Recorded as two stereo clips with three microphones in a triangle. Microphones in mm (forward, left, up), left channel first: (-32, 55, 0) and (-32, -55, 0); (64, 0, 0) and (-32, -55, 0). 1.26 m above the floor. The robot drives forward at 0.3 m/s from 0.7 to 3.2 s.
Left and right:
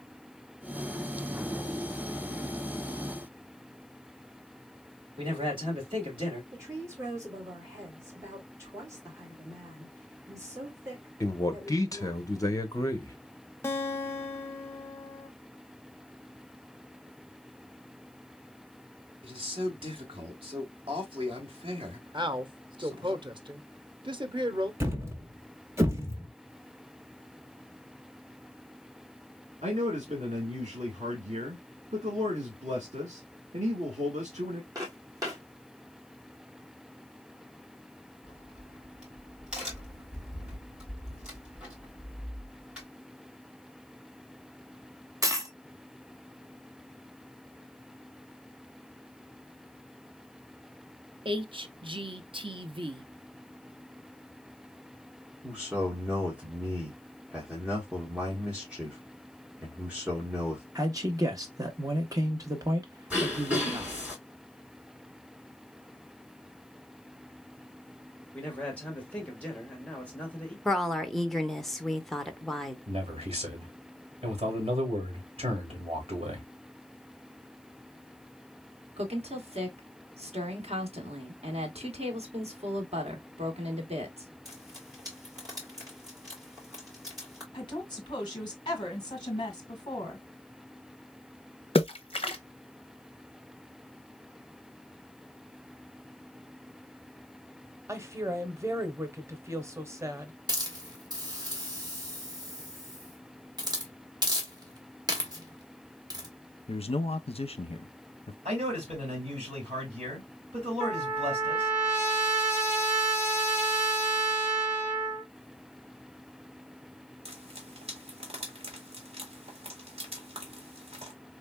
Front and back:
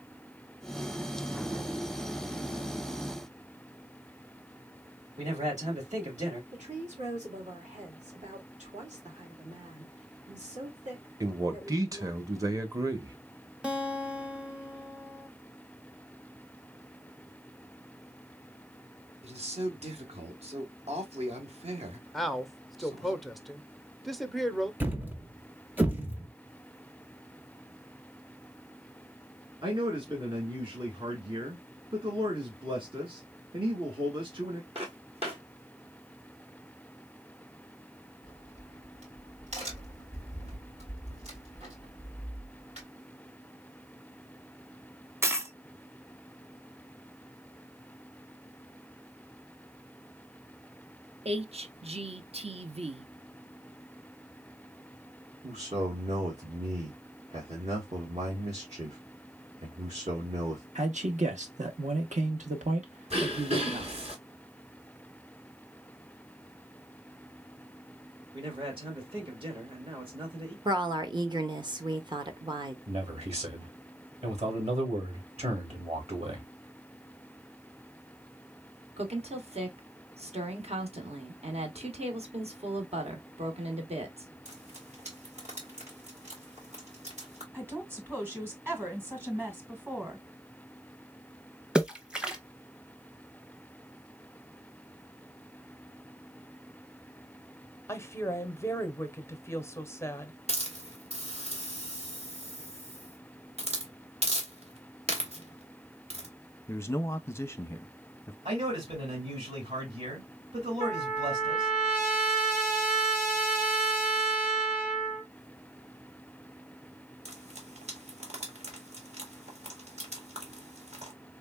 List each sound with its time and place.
5.2 s a man speaking: 135° right, 2.5 m
6.5 s a woman speaking: 155° right, 2.5 m
11.2 s a man speaking: 150° left, 0.8 m
13.6 s a guitar: 140° left, 0.6 m
19.2 s a man speaking: 130° right, 1.4 m
22.1 s a man speaking: 60° right, 0.7 m
24.8 s a thud: 95° right, 0.7 m
29.6 s a man speaking: 100° right, 1.6 m
34.8 s footsteps: 145° right, 2.5 m
38.2 s a crack: 170° right, 3 m
45.2 s a dropped coin: 105° right, 0.7 m
51.2 s a woman speaking: 130° right, 0.6 m
55.4 s a man speaking: 170° right, 1.4 m
60.8 s a man speaking: 150° right, 1.0 m
63.1 s throat clearing: 170° right, 3.5 m
68.3 s a man speaking: 170° left, 1.9 m
70.7 s a woman speaking: straight behind, 0.7 m
72.9 s a man speaking: 120° right, 2.0 m
79.0 s a woman speaking: 120° right, 1.2 m
84.5 s frying: 150° right, 3 m
87.5 s a woman speaking: 140° left, 1.5 m
91.8 s a splash: 130° left, 0.6 m
97.9 s a woman speaking: 30° right, 0.7 m
100.5 s a hiss: 140° right, 1.5 m
106.7 s a man speaking: 95° left, 0.5 m
108.5 s a man speaking: 125° right, 3 m
110.8 s a trumpet: 160° right, 3 m
117.2 s frying: 125° right, 1.5 m